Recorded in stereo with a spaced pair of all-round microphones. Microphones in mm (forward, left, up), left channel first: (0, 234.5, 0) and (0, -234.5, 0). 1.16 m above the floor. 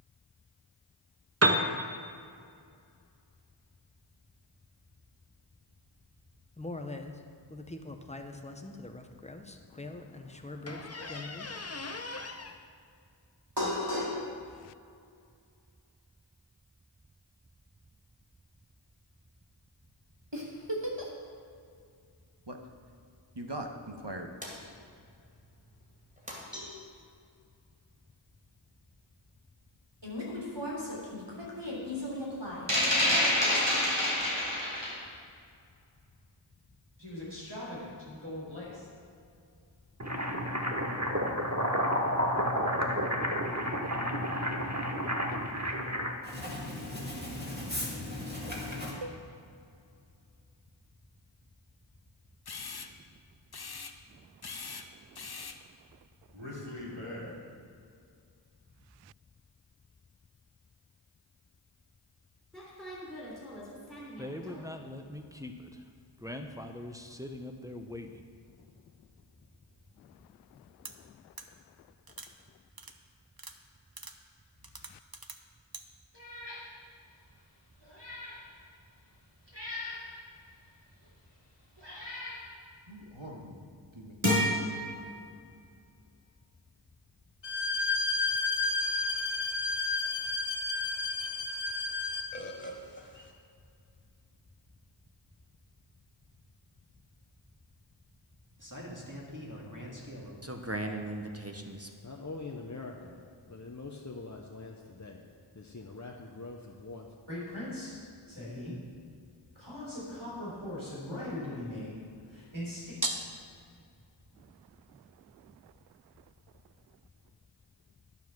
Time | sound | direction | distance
1.4 | a piano | 30° right (ahead or behind) | 0.7 m
6.6 | a man speaking | 15° left (ahead or behind) | 0.7 m
10.7 | a squeak | 30° left (ahead or behind) | 0.6 m
13.6 | dishes clattering | 55° right (ahead or behind) | 3 m
20.3 | a giggle | 65° right (ahead or behind) | 1.3 m
22.5 | a man speaking | 60° right (ahead or behind) | 0.9 m
24.4 | a drawer | 15° right (ahead or behind) | 2.5 m
26.5 | a cowbell | 10° right (ahead or behind) | 3 m
30.0 | a woman speaking | 60° right (ahead or behind) | 3 m
32.7 | a rattle | 65° right (ahead or behind) | 4 m
37.0 | a woman speaking | 90° right | 4.5 m
40.0 | boiling | 35° right (ahead or behind) | 0.9 m
46.2 | writing | 20° right (ahead or behind) | 1.9 m
49.0 | a cowbell | 65° right (ahead or behind) | 0.5 m
52.5 | a camera shutter | 55° left (ahead or behind) | 0.6 m
56.3 | a man speaking | 80° right | 3 m
62.5 | a woman speaking | 5° right (ahead or behind) | 3 m
64.2 | a man speaking | 5° right (ahead or behind) | 0.7 m
70.8 | cutlery clinking | 50° right (ahead or behind) | 0.6 m
76.1 | a cat meowing | 60° right (ahead or behind) | 4.5 m
82.9 | a man speaking | 75° right (ahead or behind) | 1.6 m
84.2 | a guitar | 80° right | 4.5 m
87.4 | a violin | 65° left (ahead or behind) | 1.0 m
92.3 | a bird | 25° left (ahead or behind) | 1.2 m
98.6 | a man speaking | 40° right (ahead or behind) | 2 m
100.4 | a man speaking | 30° right (ahead or behind) | 0.8 m
102.0 | a man speaking | 40° left (ahead or behind) | 0.7 m
107.3 | a man speaking | 85° right | 4.5 m
113.0 | breaking glass | 45° right (ahead or behind) | 0.7 m